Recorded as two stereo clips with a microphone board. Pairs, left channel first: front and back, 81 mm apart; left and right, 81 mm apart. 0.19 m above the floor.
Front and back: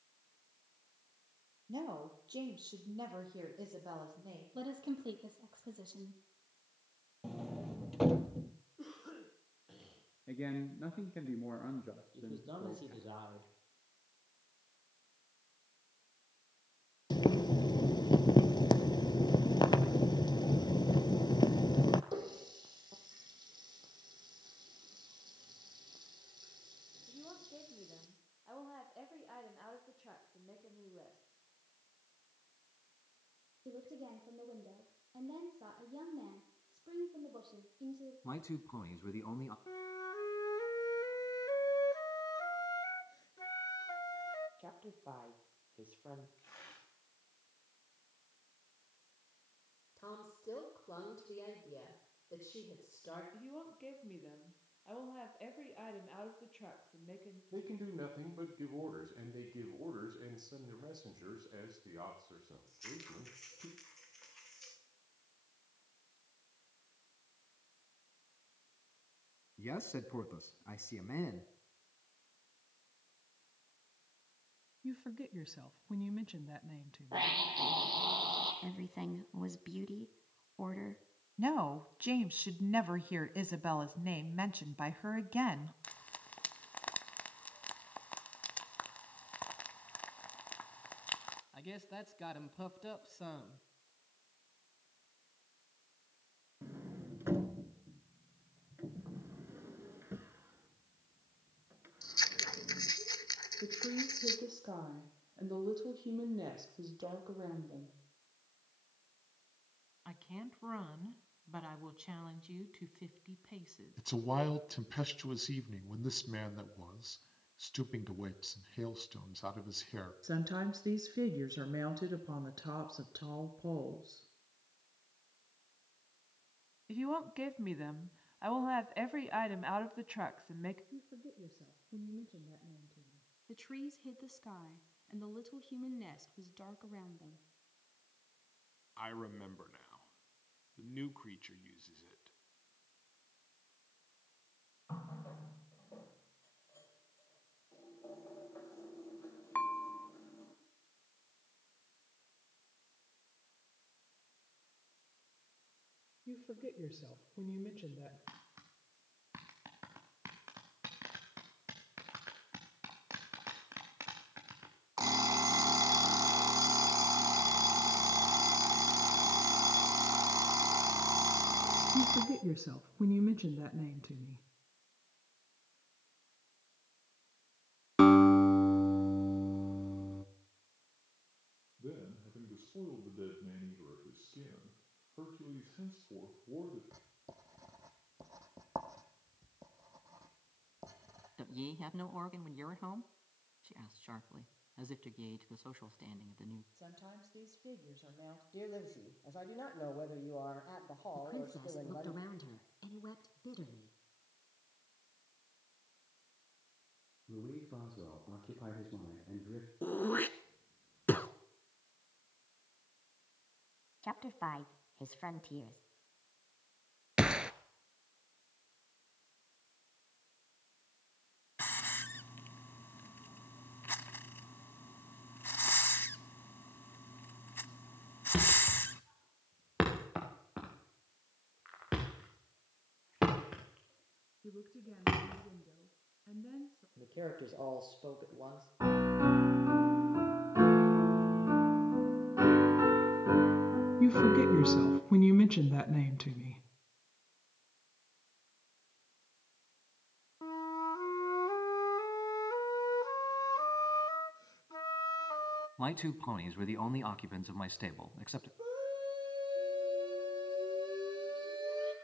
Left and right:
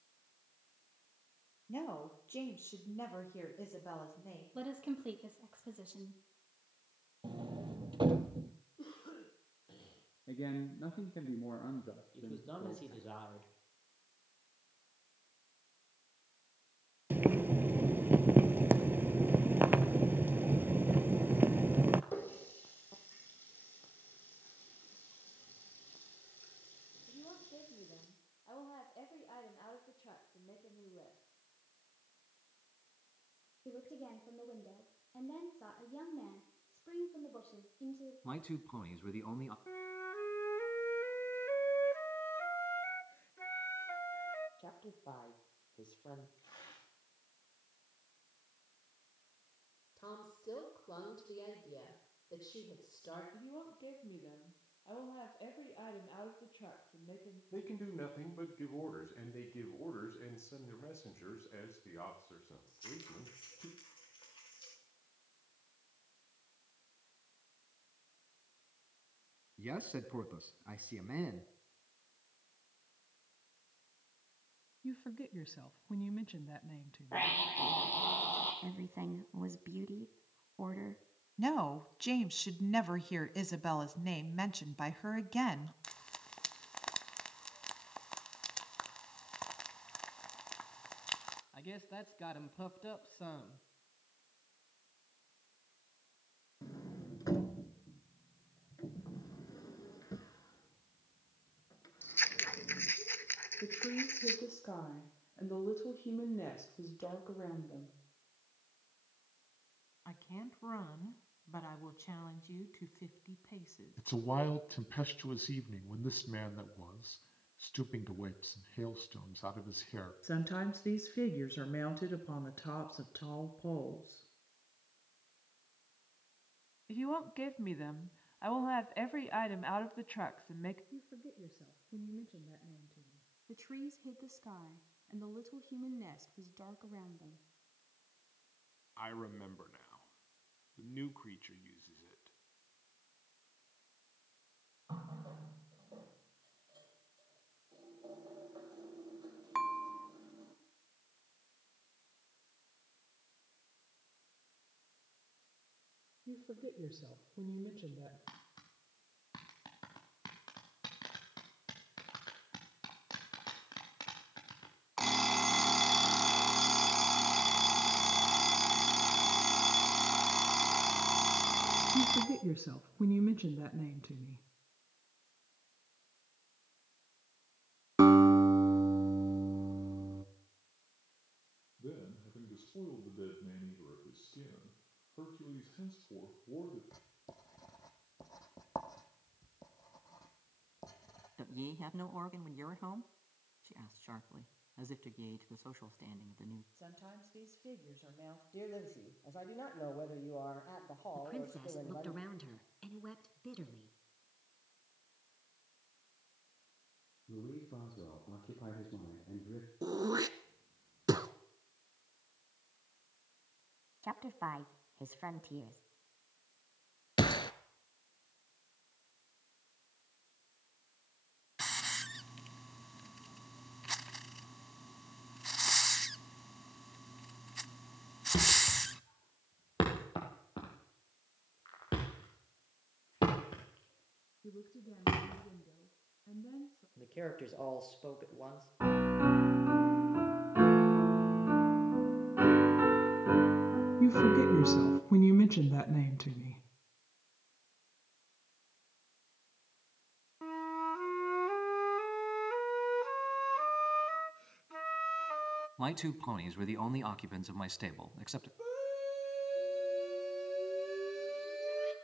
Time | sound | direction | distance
1.7 | a woman speaking | 155° left | 4.5 m
4.5 | a woman speaking | 165° right | 5.5 m
7.2 | a sliding door | 95° right | 2.5 m
8.8 | a cough | 90° left | 8 m
10.3 | a man speaking | 70° left | 2.5 m
12.1 | a man speaking | 170° left | 7 m
17.1 | boiling | 25° right | 0.9 m
22.1 | a running tap | 155° left | 5 m
27.1 | a woman speaking | 95° left | 7.5 m
33.6 | a woman speaking | 160° left | 8 m
38.2 | a man speaking | 25° left | 1.3 m
39.7 | a flute | 30° left | 0.9 m
44.6 | a woman speaking | 110° left | 5.5 m
46.4 | tearing paper | 55° left | 6 m
50.0 | a woman speaking | 50° left | 6 m
53.3 | a woman speaking | 80° left | 5.5 m
57.5 | a man speaking | 145° left | 8 m
62.7 | scissors | 85° left | 8.5 m
69.6 | a man speaking | 30° right | 1.7 m
74.8 | a woman speaking | 115° left | 1.0 m
77.1 | a scream | 155° left | 7 m
78.6 | a woman speaking | 90° right | 1.3 m
81.4 | a woman speaking | 175° left | 1.1 m
85.8 | frying | 30° left | 0.7 m
91.5 | a man speaking | 80° left | 1.0 m
96.6 | a sliding door | 125° left | 1.8 m
102.0 | scissors | 30° left | 0.7 m
103.6 | a woman speaking | 150° left | 7.5 m
110.0 | a woman speaking | 105° left | 1.8 m
114.0 | a man speaking | 90° left | 1.6 m
120.2 | a woman speaking | 145° left | 2 m
126.9 | a woman speaking | 125° left | 1.1 m
130.9 | a woman speaking | 165° right | 2.5 m
133.5 | a woman speaking | 85° right | 1.8 m
139.0 | a man speaking | 60° left | 1.3 m
144.9 | a running tap | 55° right | 4 m
149.6 | dishes clattering | straight ahead | 0.9 m
156.3 | a woman speaking | 80° right | 4 m
158.3 | tapping | 125° left | 4.5 m
165.0 | an alarm clock | straight behind | 0.8 m
171.9 | a woman speaking | 140° right | 1.5 m
178.0 | a guitar | 85° right | 1.7 m
181.8 | a man speaking | 115° left | 5 m
186.9 | writing | 130° left | 2.5 m
191.4 | a man speaking | 120° right | 1.2 m
196.8 | a woman speaking | 145° right | 5 m
198.5 | a man speaking | 40° left | 5 m
201.2 | a woman speaking | 10° left | 2.5 m
207.3 | a man speaking | 85° left | 7 m
209.8 | throat clearing | 65° right | 1.0 m
214.0 | a woman speaking | 55° right | 1.1 m
217.2 | a gunshot | 100° left | 0.9 m
221.6 | a hiss | 5° left | 0.6 m
228.3 | a thud | 95° left | 8.5 m
234.4 | a woman speaking | 95° left | 2.5 m
237.0 | a man speaking | 175° left | 4.5 m
238.8 | a piano | 145° right | 2 m
244.0 | a woman speaking | 70° left | 2 m
250.4 | a flute | 10° left | 0.6 m
255.8 | a man speaking | 10° right | 1.0 m
258.6 | a scream | straight behind | 6 m